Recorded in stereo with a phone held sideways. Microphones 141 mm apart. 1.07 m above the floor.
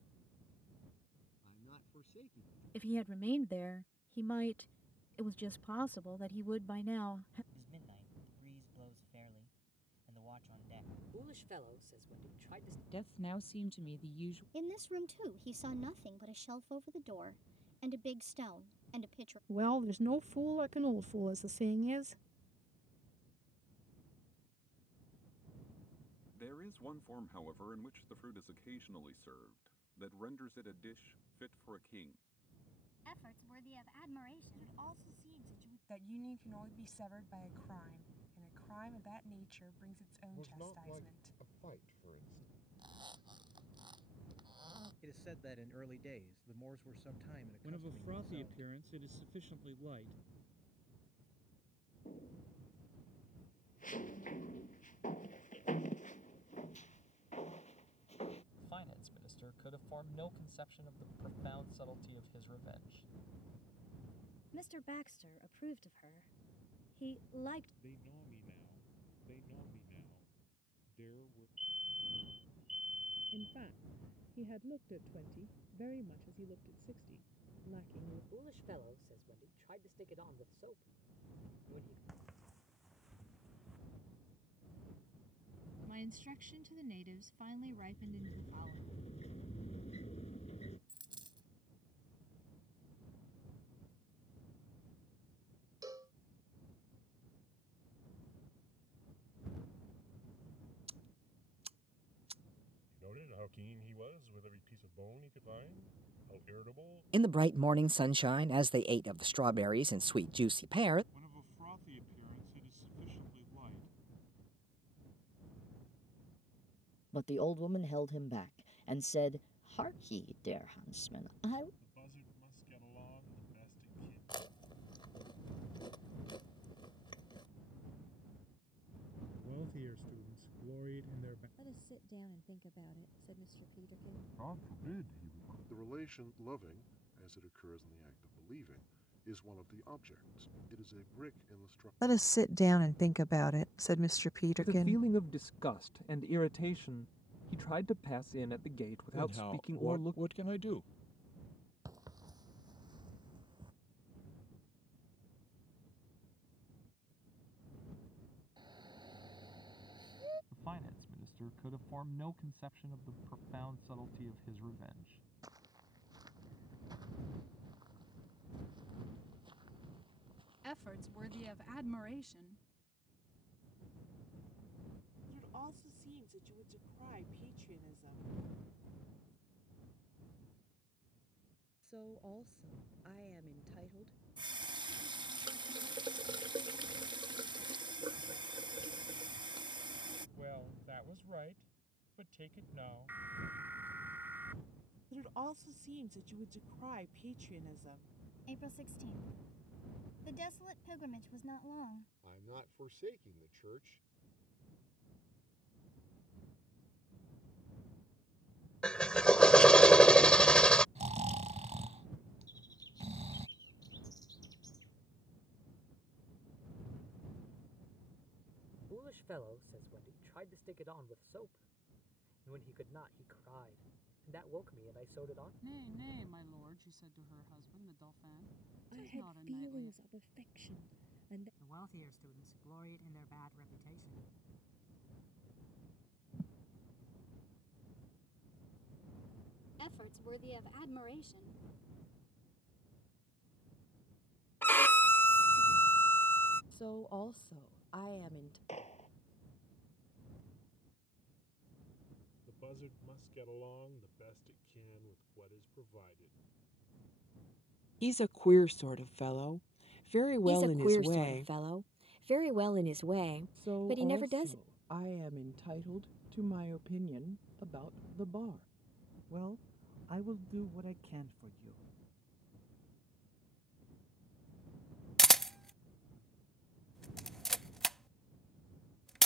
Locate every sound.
1.4 s a man speaking: 55° left (ahead or behind)
2.7 s a woman speaking: 15° left (ahead or behind)
7.5 s a man speaking: 55° right (ahead or behind)
11.1 s a man speaking: 85° right
12.9 s a woman speaking: 45° left (ahead or behind)
14.5 s a woman speaking: 55° right (ahead or behind)
19.5 s a woman speaking: 60° right (ahead or behind)
26.4 s a man speaking: 15° left (ahead or behind)
33.0 s a woman speaking: 10° left (ahead or behind)
34.5 s a woman speaking: 65° right (ahead or behind)
35.9 s a woman speaking: 5° left (ahead or behind)
40.3 s a man speaking: 75° left (ahead or behind)
42.8 s a squeak: 35° right (ahead or behind)
45.0 s a man speaking: centre (ahead or behind)
47.6 s a man speaking: 60° right (ahead or behind)
52.0 s footsteps: 85° left; by 58.5 s 50° left (ahead or behind)
58.6 s a man speaking: 40° left (ahead or behind)
64.5 s a woman speaking: 70° left (ahead or behind)
67.8 s a man speaking: 85° left
71.6 s a fire alarm: 70° right (ahead or behind)
73.3 s a woman speaking: 85° right
78.3 s a man speaking: 85° right
82.1 s footsteps: centre (ahead or behind)
85.9 s a woman speaking: 85° right
87.8 s a sliding door: 55° left (ahead or behind)
90.9 s a dropped coin: 35° right (ahead or behind)
95.8 s a cowbell: 30° right (ahead or behind)
100.9 s ticking: 50° right (ahead or behind)
102.9 s a man speaking: 80° right
107.1 s a man speaking: 40° right (ahead or behind)
111.1 s a man speaking: 60° right (ahead or behind)
117.1 s a man speaking: 55° left (ahead or behind)
121.8 s a man speaking: 85° left
124.3 s chewing: 35° left (ahead or behind)
129.3 s a man speaking: 85° right
131.6 s a woman speaking: 35° left (ahead or behind)
134.4 s a man speaking: 10° left (ahead or behind)
135.7 s a man speaking: 5° left (ahead or behind)
142.0 s a woman speaking: 25° left (ahead or behind)
144.6 s a man speaking: 40° left (ahead or behind)
149.1 s a man speaking: 50° left (ahead or behind)
151.8 s footsteps: 25° right (ahead or behind); by 153.7 s 35° right (ahead or behind)
158.6 s a shout: 35° right (ahead or behind)
160.5 s a man speaking: 10° right (ahead or behind)
165.4 s footsteps: 25° right (ahead or behind); by 171.6 s 40° right (ahead or behind)
170.6 s a woman speaking: centre (ahead or behind)
175.3 s a woman speaking: 75° right (ahead or behind)
181.8 s a woman speaking: 5° right (ahead or behind)
184.4 s a running tap: 35° right (ahead or behind)
190.4 s a woman speaking: 85° right
193.1 s an alarm: 15° right (ahead or behind)
195.1 s a woman speaking: 65° right (ahead or behind)
198.5 s a woman speaking: 75° left (ahead or behind)
202.2 s a man speaking: 80° right
208.8 s a drill: 5° left (ahead or behind)
210.9 s snoring: 60° right (ahead or behind)
212.5 s a bird: 30° left (ahead or behind)
218.9 s a man speaking: 15° right (ahead or behind)
225.6 s a woman speaking: 30° right (ahead or behind)
228.9 s a woman speaking: 80° right
231.6 s a man speaking: 25° left (ahead or behind)
236.3 s a thud: 10° left (ahead or behind)
239.8 s a woman speaking: 45° left (ahead or behind)
244.6 s a violin: 15° left (ahead or behind)
246.7 s a woman speaking: 35° left (ahead or behind)
248.7 s a gunshot: 55° left (ahead or behind)
252.5 s a man speaking: 55° left (ahead or behind)
258.0 s a woman speaking: 50° left (ahead or behind)
260.5 s a woman speaking: 45° right (ahead or behind)
263.6 s a woman speaking: 40° right (ahead or behind)
269.3 s a man speaking: 50° right (ahead or behind)
275.2 s a camera shutter: 5° left (ahead or behind)